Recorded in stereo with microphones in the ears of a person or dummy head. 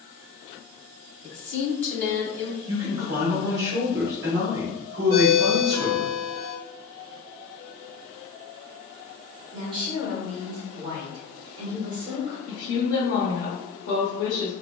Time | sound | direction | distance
1.2 | a woman speaking | 5° left (ahead or behind) | 0.8 m
2.7 | a man speaking | 55° right (ahead or behind) | 0.9 m
5.1 | a ringtone | 15° left (ahead or behind) | 0.9 m
9.5 | a woman speaking | 35° right (ahead or behind) | 0.8 m
12.5 | a woman speaking | 55° left (ahead or behind) | 0.9 m